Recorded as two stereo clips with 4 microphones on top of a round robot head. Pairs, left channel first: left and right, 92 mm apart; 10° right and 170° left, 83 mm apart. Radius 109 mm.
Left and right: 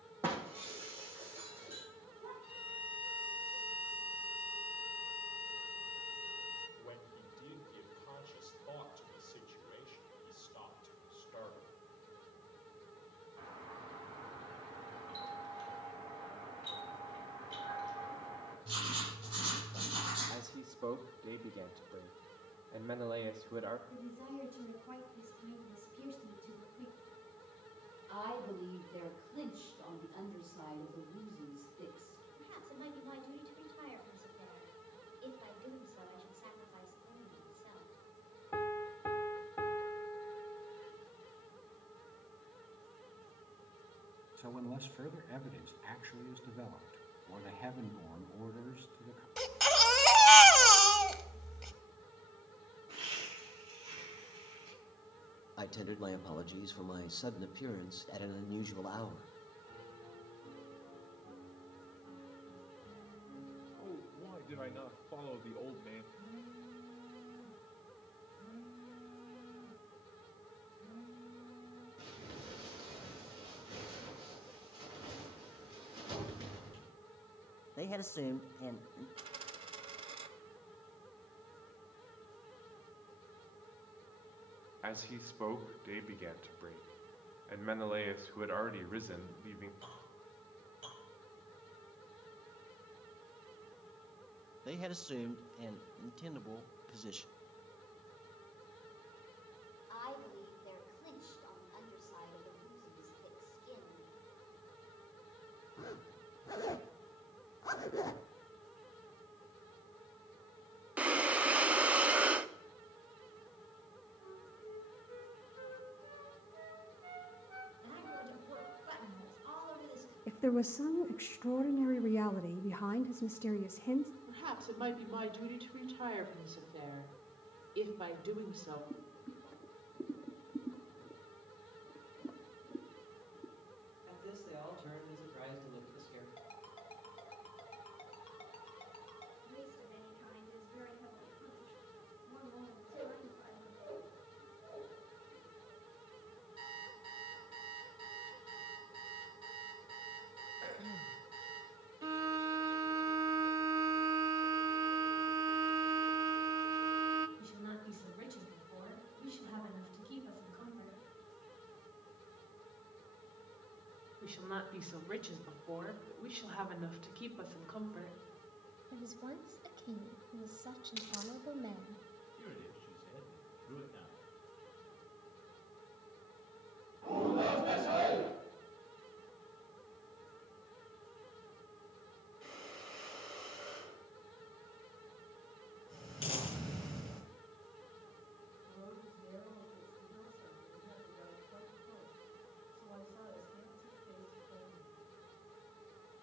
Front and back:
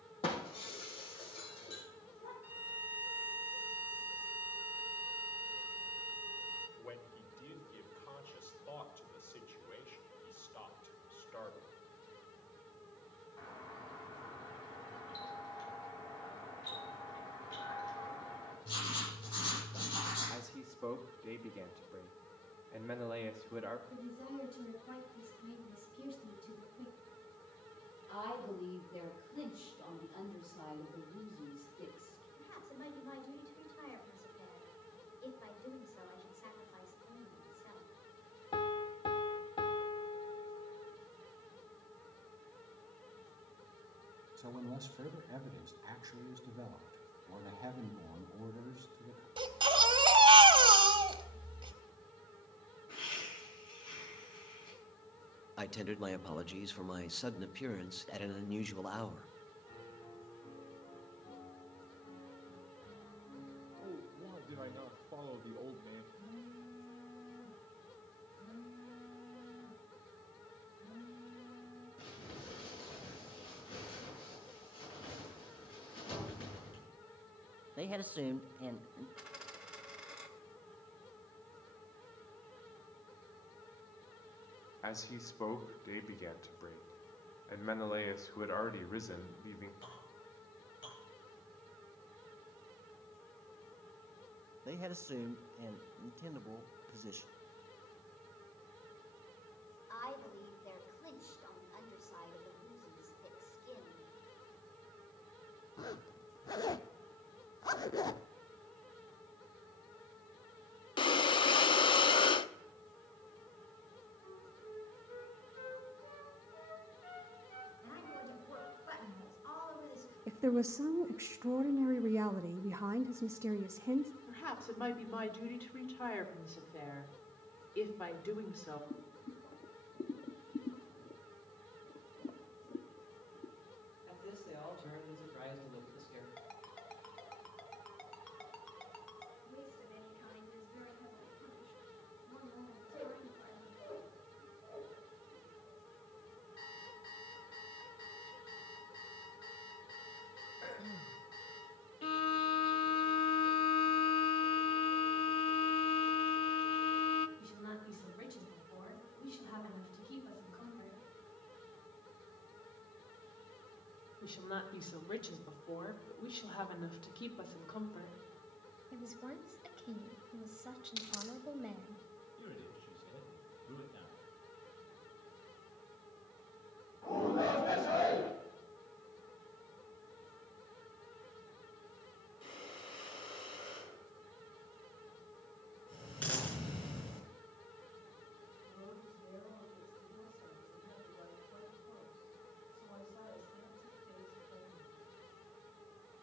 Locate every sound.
0.2 s breaking glass: 20° right, 4 m
2.4 s a violin: 100° left, 0.9 m
6.8 s a man speaking: 55° left, 2.5 m
13.4 s a doorbell: 45° right, 5.5 m
18.6 s writing: 45° right, 8.5 m
20.3 s a man speaking: 110° right, 0.9 m
23.9 s a woman speaking: 20° right, 6 m
28.1 s a woman speaking: 45° right, 9.5 m
32.4 s a woman speaking: 65° right, 3 m
38.5 s a piano: 20° left, 0.5 m
44.4 s a man speaking: 160° right, 1.5 m
49.4 s a baby crying: 175° left, 1.5 m
52.9 s laughter: 40° right, 5.5 m
55.6 s a man speaking: 80° left, 0.9 m
59.7 s a piano: 45° right, 5.5 m
63.8 s a man speaking: 160° left, 1.0 m
66.1 s a phone buzzing: 50° right, 6 m
72.0 s crumpling: 35° right, 8 m
77.8 s a man speaking: 120° left, 0.7 m
79.2 s a dropped coin: 110° right, 1.1 m
84.8 s a man speaking: 30° right, 1.5 m
89.8 s a clink: 45° right, 9.5 m
94.7 s a man speaking: 170° right, 0.7 m
99.9 s a woman speaking: 45° left, 3 m
105.8 s a zipper: 35° left, 0.5 m
111.0 s breathing: 15° right, 0.6 m
114.2 s a flute: 45° right, 5 m
117.8 s a woman speaking: 65° right, 4 m
120.3 s a woman speaking: 135° left, 0.8 m
124.3 s a woman speaking: 75° right, 2.0 m
128.9 s boiling: 5° left, 0.7 m
134.1 s a man speaking: 40° right, 8.5 m
136.4 s a ringtone: 65° left, 3 m
139.4 s a woman speaking: 25° right, 6 m
142.8 s a squeak: 40° right, 6.5 m
146.6 s an alarm clock: 50° right, 4.5 m
150.6 s throat clearing: 50° right, 1.0 m
152.0 s a violin: 30° right, 0.5 m
157.4 s a woman speaking: 45° right, 5.5 m
164.2 s a woman speaking: 10° right, 2 m
168.9 s a woman speaking: 110° right, 1.6 m
171.0 s a pop: 20° left, 4 m
172.4 s a man speaking: 15° left, 4 m
177.0 s a shout: 55° right, 6 m
182.4 s breathing: 5° left, 5 m
186.2 s a dropped coin: 60° left, 3.5 m
188.7 s a woman speaking: 20° right, 5 m